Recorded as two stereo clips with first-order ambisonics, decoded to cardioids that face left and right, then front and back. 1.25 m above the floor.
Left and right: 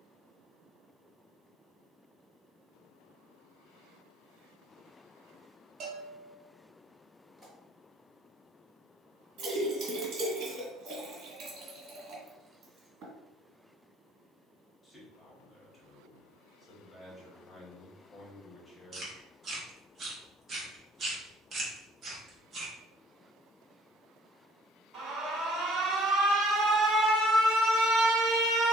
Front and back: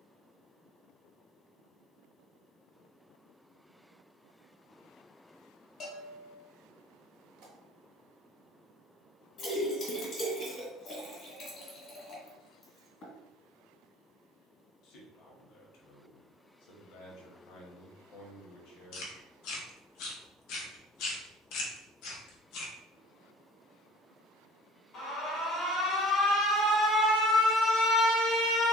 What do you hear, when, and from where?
5.8 s a bell: 45° right, 1.6 m
7.4 s a pop: 165° right, 2 m
9.4 s a splash: 50° right, 1.9 m
14.8 s a man speaking: 15° left, 1.2 m
18.9 s chewing: 25° right, 1.0 m
24.9 s an alarm: 50° right, 1.3 m